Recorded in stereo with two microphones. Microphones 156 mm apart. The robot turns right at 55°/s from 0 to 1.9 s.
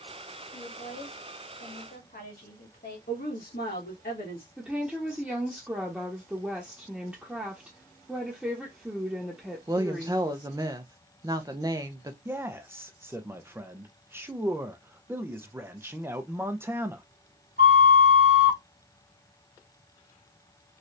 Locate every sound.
0.5 s a woman speaking: 30° left, 1.7 m; by 3.0 s 105° left, 1.7 m
3.1 s a woman speaking: 80° left, 1.5 m
4.6 s a woman speaking: 5° right (ahead or behind), 0.9 m
9.7 s a woman speaking: 25° right (ahead or behind), 0.5 m
12.2 s a man speaking: 15° right (ahead or behind), 0.6 m
17.6 s a flute: 60° left (ahead or behind), 1.1 m